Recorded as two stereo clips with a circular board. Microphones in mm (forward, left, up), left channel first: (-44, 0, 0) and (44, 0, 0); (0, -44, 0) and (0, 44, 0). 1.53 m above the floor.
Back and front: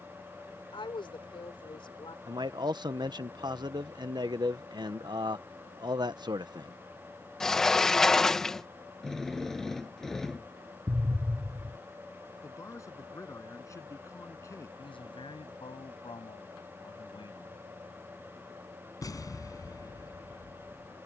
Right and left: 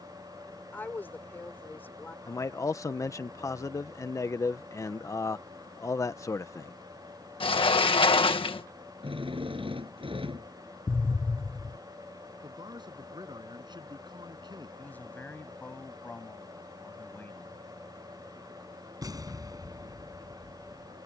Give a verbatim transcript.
I might also mention positive and negative and uh, all that sort of thing. The bars of the gridiron should be concave. Use a very low Rommel on the wheel.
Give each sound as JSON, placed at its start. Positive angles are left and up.
{"t": 0.7, "sound": "a woman speaking", "azimuth_deg": -160}
{"t": 2.3, "sound": "a man speaking", "azimuth_deg": -35}
{"t": 7.4, "sound": "a sliding door", "azimuth_deg": -95}
{"t": 9.0, "sound": "a drill", "azimuth_deg": 95}
{"t": 10.9, "sound": "an explosion", "azimuth_deg": -30}
{"t": 12.4, "sound": "a man speaking", "azimuth_deg": 125}
{"t": 14.8, "sound": "a man speaking", "azimuth_deg": -160}
{"t": 19.0, "sound": "an explosion", "azimuth_deg": 135}